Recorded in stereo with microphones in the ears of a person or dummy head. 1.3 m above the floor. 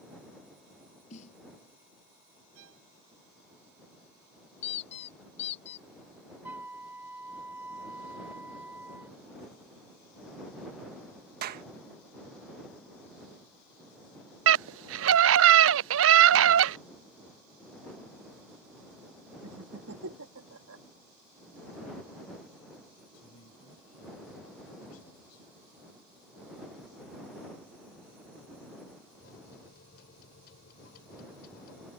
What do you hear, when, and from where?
1.1 s a snare drum: 40° left (ahead or behind)
2.5 s a violin: 75° right (ahead or behind)
4.6 s a squeak: 35° left (ahead or behind)
6.4 s a flute: 10° right (ahead or behind)
11.4 s a clap: 50° right (ahead or behind)
14.5 s a scream: 70° right (ahead or behind)
19.4 s laughter: 80° right
23.1 s a man speaking: 85° left
29.2 s a microwave: 55° left (ahead or behind)